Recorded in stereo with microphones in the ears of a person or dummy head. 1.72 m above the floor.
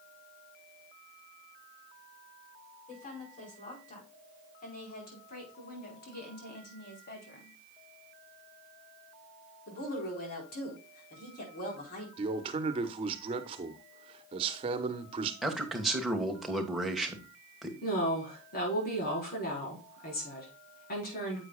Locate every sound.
2.9 s a woman speaking: 35° left (ahead or behind), 5 m; by 7.6 s 60° left (ahead or behind), 3 m
9.7 s a woman speaking: 50° left (ahead or behind), 4.5 m
12.2 s a man speaking: 30° right (ahead or behind), 0.9 m
15.4 s a man speaking: 5° right (ahead or behind), 1.5 m
17.8 s a woman speaking: 50° left (ahead or behind), 4.5 m